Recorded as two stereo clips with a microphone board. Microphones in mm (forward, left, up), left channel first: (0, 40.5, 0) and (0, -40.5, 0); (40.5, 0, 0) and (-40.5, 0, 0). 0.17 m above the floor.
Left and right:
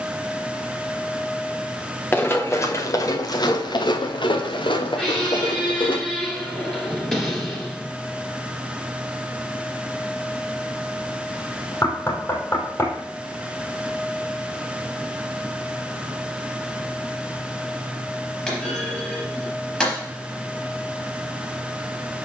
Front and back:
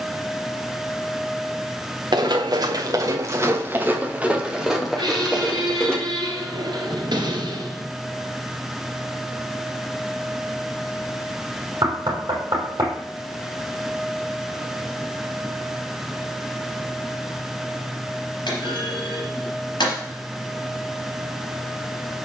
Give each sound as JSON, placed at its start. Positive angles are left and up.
{"t": 2.1, "sound": "running footsteps", "azimuth_deg": 155, "distance_m": 1.6}
{"t": 5.0, "sound": "a squeak", "azimuth_deg": 170, "distance_m": 2.0}
{"t": 11.8, "sound": "knocking", "azimuth_deg": 150, "distance_m": 3.0}
{"t": 18.5, "sound": "a clunk", "azimuth_deg": 15, "distance_m": 4.5}